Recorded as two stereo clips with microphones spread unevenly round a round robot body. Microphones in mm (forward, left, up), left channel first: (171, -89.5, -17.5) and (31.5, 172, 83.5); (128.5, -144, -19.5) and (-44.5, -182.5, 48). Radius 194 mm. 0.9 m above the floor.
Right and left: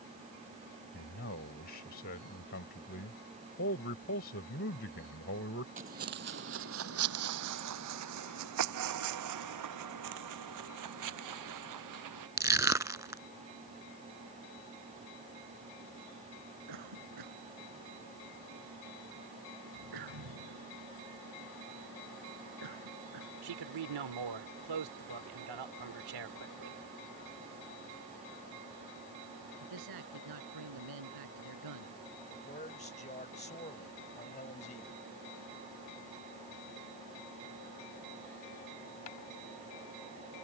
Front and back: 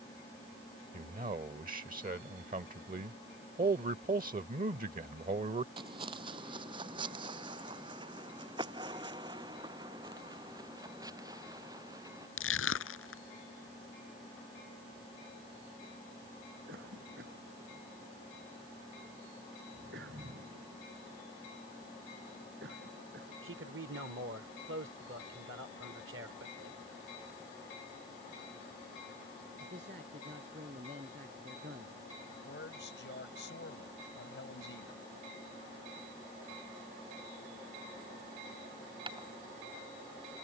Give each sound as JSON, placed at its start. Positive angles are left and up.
{"t": 0.9, "sound": "a man speaking", "azimuth_deg": -125}
{"t": 5.8, "sound": "footsteps", "azimuth_deg": 160}
{"t": 12.4, "sound": "crushing", "azimuth_deg": 45}
{"t": 16.7, "sound": "a cough", "azimuth_deg": 135}
{"t": 23.4, "sound": "a man speaking", "azimuth_deg": 135}
{"t": 29.6, "sound": "a man speaking", "azimuth_deg": 130}
{"t": 32.3, "sound": "a man speaking", "azimuth_deg": 5}
{"t": 39.1, "sound": "footsteps", "azimuth_deg": -105}